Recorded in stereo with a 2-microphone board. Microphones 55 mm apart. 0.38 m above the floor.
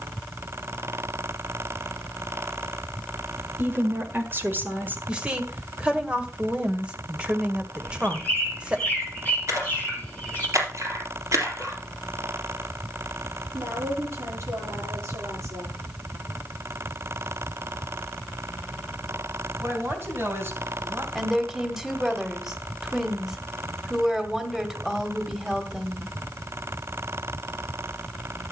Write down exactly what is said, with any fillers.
even their exercise. You see, cutting off the limbs and trimming up the trunk set. Now we return to our method, Sir Lancelot. What I want to know is what... And there came two brothers, twins, who were a wonder to all who beheld them.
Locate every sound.
3.6 s a woman speaking: 35° right (ahead or behind), 1.6 m
5.1 s a woman speaking: 15° right (ahead or behind), 1.7 m
7.8 s a bird: 30° left (ahead or behind), 4 m
9.5 s a splash: 65° right (ahead or behind), 3.5 m
13.5 s a woman speaking: 50° right (ahead or behind), 10 m
19.6 s a man speaking: 40° right (ahead or behind), 3 m
21.1 s a woman speaking: 5° right (ahead or behind), 1.5 m